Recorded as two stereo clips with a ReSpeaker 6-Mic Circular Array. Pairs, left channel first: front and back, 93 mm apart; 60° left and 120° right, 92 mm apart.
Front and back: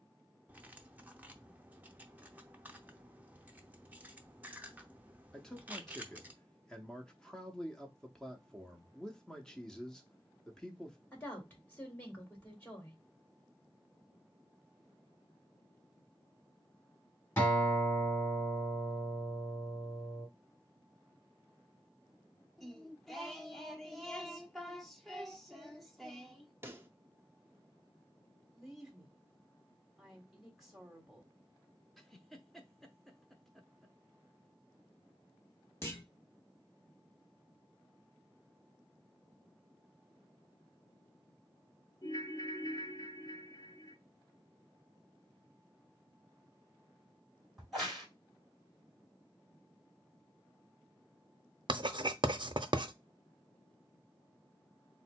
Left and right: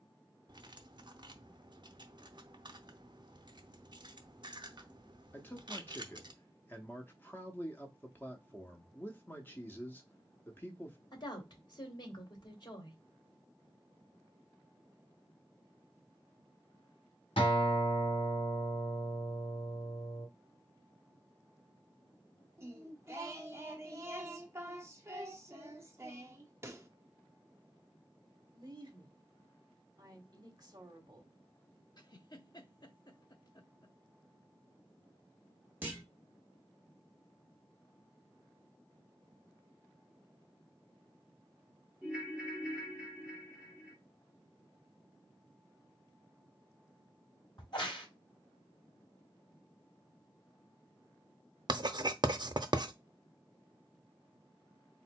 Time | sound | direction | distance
0.5 | cutlery clinking | 115° right | 0.6 m
5.3 | a man speaking | 70° left | 0.7 m
11.1 | a woman speaking | 70° left | 2 m
17.4 | a guitar | 65° left | 1.4 m
22.6 | singing | 90° right | 0.8 m
26.6 | a pop | 145° right | 0.6 m
28.5 | a woman speaking | 95° right | 1.4 m
32.0 | a giggle | 85° left | 0.7 m
35.8 | a clunk | 55° right | 1.1 m
42.0 | a ringtone | 40° right | 0.9 m
47.6 | a crack | 90° left | 2.5 m
51.7 | writing | 155° right | 0.5 m